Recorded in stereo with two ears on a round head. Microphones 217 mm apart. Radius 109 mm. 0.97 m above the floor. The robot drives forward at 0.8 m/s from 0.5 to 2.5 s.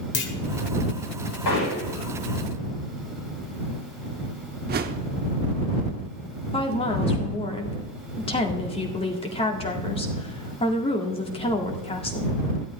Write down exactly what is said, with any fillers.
Five miles from Warren, ten if you believe the cab drivers, are the ruins of Kenilworth Castle.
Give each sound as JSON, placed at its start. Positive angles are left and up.
{"t": 0.1, "sound": "a clunk", "side_deg": 50, "distance_m": 1.8}
{"t": 1.4, "sound": "hammering", "side_deg": 85, "distance_m": 6.0}
{"t": 4.7, "sound": "a whoosh", "side_deg": -40, "distance_m": 0.8}
{"t": 6.5, "sound": "a woman speaking", "side_deg": 25, "distance_m": 2.0}